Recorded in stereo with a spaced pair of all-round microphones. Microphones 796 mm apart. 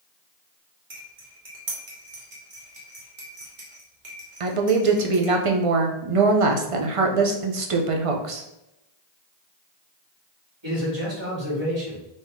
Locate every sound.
0.9 s cutlery clinking: 75° right (ahead or behind), 1.3 m
4.4 s a woman speaking: 45° right (ahead or behind), 0.6 m
10.6 s a man speaking: 35° right (ahead or behind), 1.9 m